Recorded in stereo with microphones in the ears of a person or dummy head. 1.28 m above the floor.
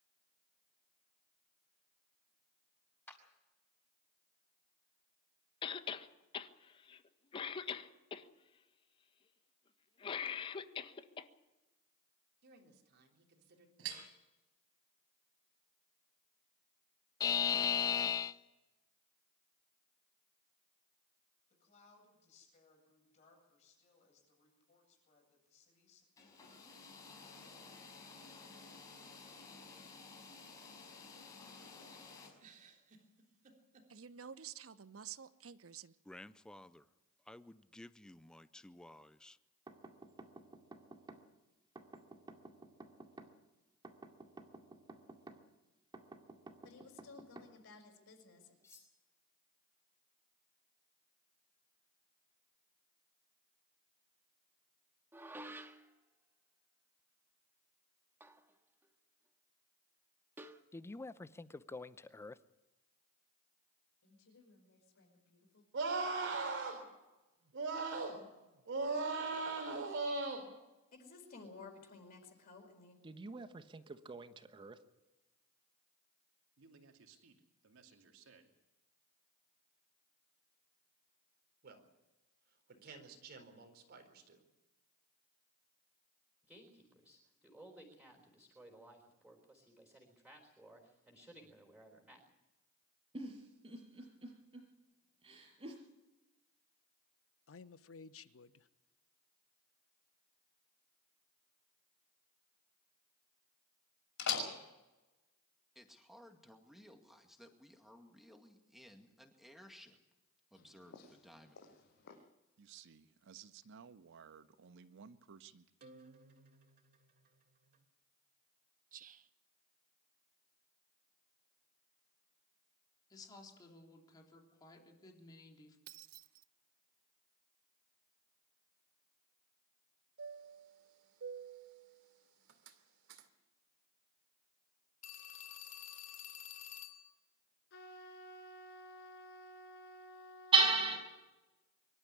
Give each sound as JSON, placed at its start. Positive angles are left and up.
{"t": 3.1, "sound": "a clap", "side_deg": 10, "distance_m": 5.0}
{"t": 5.6, "sound": "a cough", "side_deg": 30, "distance_m": 1.5}
{"t": 12.4, "sound": "a woman speaking", "side_deg": -60, "distance_m": 4.0}
{"t": 13.8, "sound": "dripping", "side_deg": -75, "distance_m": 5.0}
{"t": 17.2, "sound": "a buzzer", "side_deg": 25, "distance_m": 0.7}
{"t": 21.5, "sound": "a woman speaking", "side_deg": 40, "distance_m": 8.5}
{"t": 26.2, "sound": "a hair dryer", "side_deg": 20, "distance_m": 5.0}
{"t": 32.4, "sound": "a giggle", "side_deg": -45, "distance_m": 3.0}
{"t": 33.9, "sound": "a woman speaking", "side_deg": -70, "distance_m": 1.0}
{"t": 36.0, "sound": "a man speaking", "side_deg": 5, "distance_m": 0.6}
{"t": 39.7, "sound": "knocking", "side_deg": -25, "distance_m": 2.0}
{"t": 46.6, "sound": "a woman speaking", "side_deg": 80, "distance_m": 6.5}
{"t": 48.6, "sound": "cutlery clinking", "side_deg": 15, "distance_m": 5.0}
{"t": 55.1, "sound": "dishes clattering", "side_deg": -10, "distance_m": 1.3}
{"t": 60.7, "sound": "a man speaking", "side_deg": 15, "distance_m": 0.7}
{"t": 64.0, "sound": "a woman speaking", "side_deg": 85, "distance_m": 5.5}
{"t": 65.7, "sound": "a scream", "side_deg": -70, "distance_m": 3.5}
{"t": 70.9, "sound": "a woman speaking", "side_deg": 50, "distance_m": 5.0}
{"t": 73.0, "sound": "a man speaking", "side_deg": -30, "distance_m": 1.1}
{"t": 76.6, "sound": "a man speaking", "side_deg": -80, "distance_m": 2.5}
{"t": 81.6, "sound": "a man speaking", "side_deg": -55, "distance_m": 4.5}
{"t": 86.4, "sound": "a man speaking", "side_deg": -5, "distance_m": 4.0}
{"t": 93.2, "sound": "a giggle", "side_deg": -30, "distance_m": 5.0}
{"t": 97.5, "sound": "a man speaking", "side_deg": 70, "distance_m": 1.1}
{"t": 104.2, "sound": "a door slam", "side_deg": 80, "distance_m": 6.0}
{"t": 105.8, "sound": "a man speaking", "side_deg": 0, "distance_m": 2.0}
{"t": 110.5, "sound": "footsteps", "side_deg": 60, "distance_m": 3.0}
{"t": 112.6, "sound": "a man speaking", "side_deg": -75, "distance_m": 1.1}
{"t": 115.8, "sound": "a guitar", "side_deg": -55, "distance_m": 2.5}
{"t": 118.9, "sound": "whispering", "side_deg": -40, "distance_m": 0.8}
{"t": 123.1, "sound": "a woman speaking", "side_deg": 20, "distance_m": 4.0}
{"t": 125.9, "sound": "keys jangling", "side_deg": -50, "distance_m": 0.7}
{"t": 130.2, "sound": "a chime", "side_deg": -70, "distance_m": 2.0}
{"t": 135.0, "sound": "a phone ringing", "side_deg": 45, "distance_m": 3.0}
{"t": 137.7, "sound": "a trumpet", "side_deg": 60, "distance_m": 5.0}
{"t": 140.5, "sound": "a car horn", "side_deg": -30, "distance_m": 5.5}